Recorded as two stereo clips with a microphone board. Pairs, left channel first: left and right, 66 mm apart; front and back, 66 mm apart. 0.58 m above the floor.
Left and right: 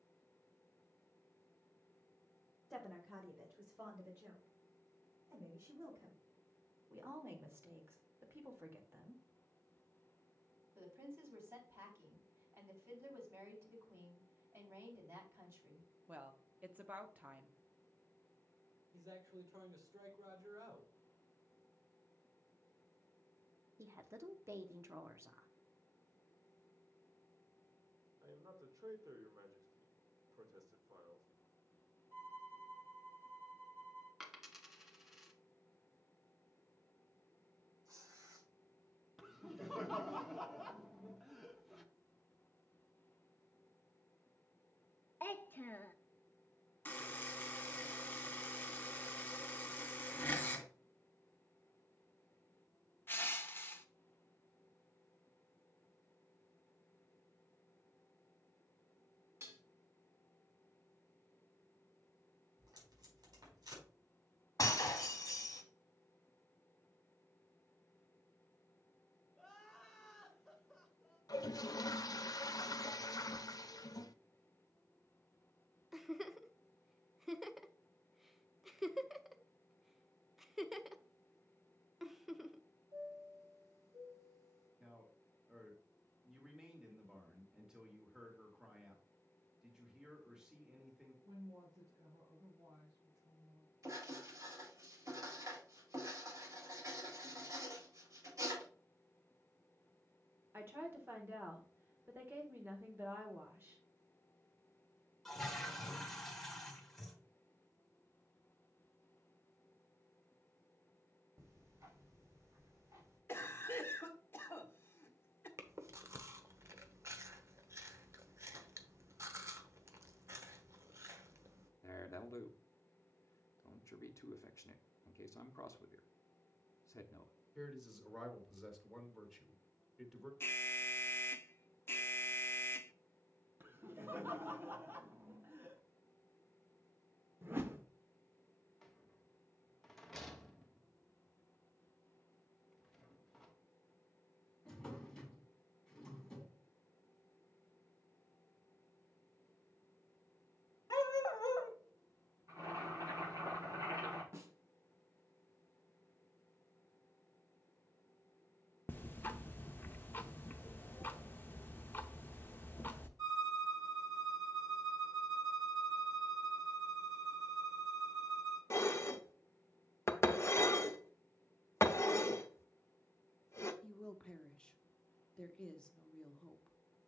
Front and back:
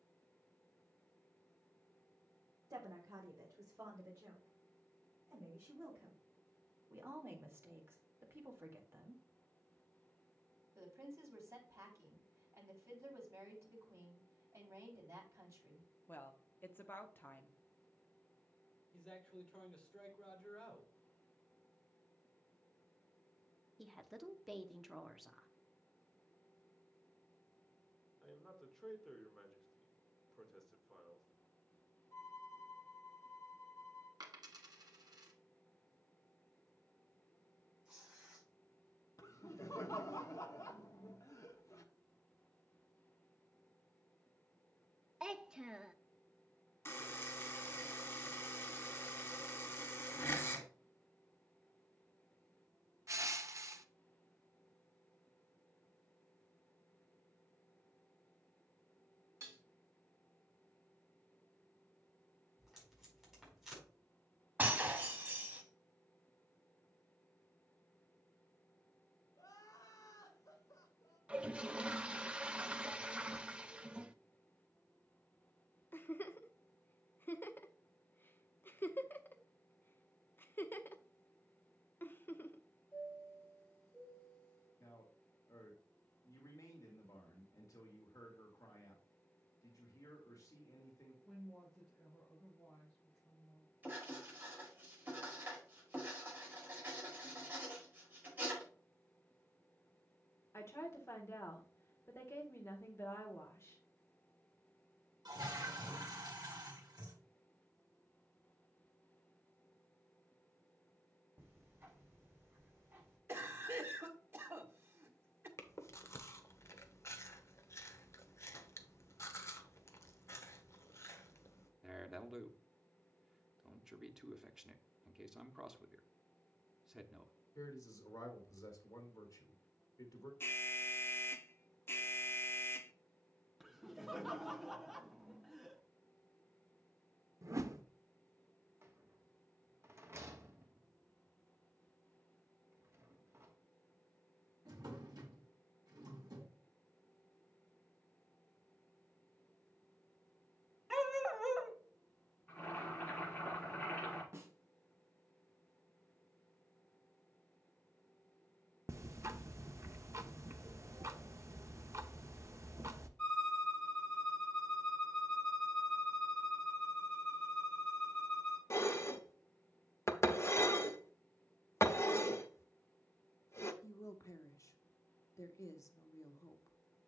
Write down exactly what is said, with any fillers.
Stepan Arkadyevitch was fond of a joke. And maybe she will come. We all make mistakes, but people forget them. So the princes were sent packing, and the fiddler was married to the queen and reigned in that country. Well, it's about time. He's actually trying to strike Roger out. He had little bathing drawers on. I am not a traitor, Your Majesty, protested Files. Enter. Now, er, you remained in the barn until you heard her cry out. Did you hear or see anything? When wanted ever otherwise we shall know. I tried to find out, but they gave me nothing but eyewash. There, that'll do. Don't you be too affectionate, in case I'm cross with you. Said no. Paradis' arrival possessed one virtue. It diverted. You will perish. There is no real hope.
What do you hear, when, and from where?
2.7 s a woman speaking: 175° right, 1.4 m; by 6.2 s 115° right, 5.5 m
6.9 s a woman speaking: 135° right, 2.0 m
10.8 s a woman speaking: 135° right, 3.5 m
16.1 s a woman speaking: 40° right, 1.0 m
18.9 s a man speaking: 75° right, 2.5 m
23.8 s a woman speaking: 95° right, 0.9 m
28.2 s a man speaking: 85° right, 1.7 m
32.1 s a violin: 35° right, 3 m
34.2 s a dropped coin: 175° right, 1.7 m
37.9 s tearing paper: 105° right, 5 m
39.2 s laughter: 5° right, 0.8 m
45.2 s a child speaking: 115° left, 0.5 m
46.9 s a buzzer: 35° left, 1.6 m
53.1 s crushing: 145° left, 0.7 m
59.4 s dishes clattering: 135° right, 3.5 m
62.6 s tape being pulled: 95° right, 4.5 m
64.6 s breaking glass: 120° left, 1.3 m
69.4 s crying: 5° right, 2.5 m
71.3 s a toilet flushing: 110° left, 0.5 m
75.9 s a giggle: 5° right, 0.6 m
82.9 s a chime: 65° right, 5.5 m
84.8 s a man speaking: 10° right, 1.9 m
91.2 s a woman speaking: 80° right, 4 m
93.8 s writing: 120° right, 5 m
100.5 s a woman speaking: 40° right, 1.5 m
105.2 s a toilet flushing: 175° left, 2.5 m
111.4 s ticking: 125° right, 4 m
113.3 s a cough: 135° left, 1.4 m
115.6 s chewing: 45° right, 0.9 m
121.8 s a man speaking: 100° left, 0.9 m
127.5 s a man speaking: 5° right, 2 m
130.4 s an alarm: 40° left, 0.5 m
133.6 s laughter: 95° right, 0.9 m
137.4 s a whoosh: 145° right, 0.7 m
138.8 s a rattle: 175° left, 1.2 m
144.7 s a drawer: 165° left, 1.9 m
150.9 s a dog barking: 95° left, 1.0 m
152.5 s boiling: 65° right, 5 m
154.3 s a snare drum: 135° right, 1.4 m
158.9 s ticking: 145° left, 0.7 m
163.2 s a violin: 70° right, 4 m
168.7 s dishes clattering: 40° left, 0.7 m
173.8 s a woman speaking: 15° left, 1.0 m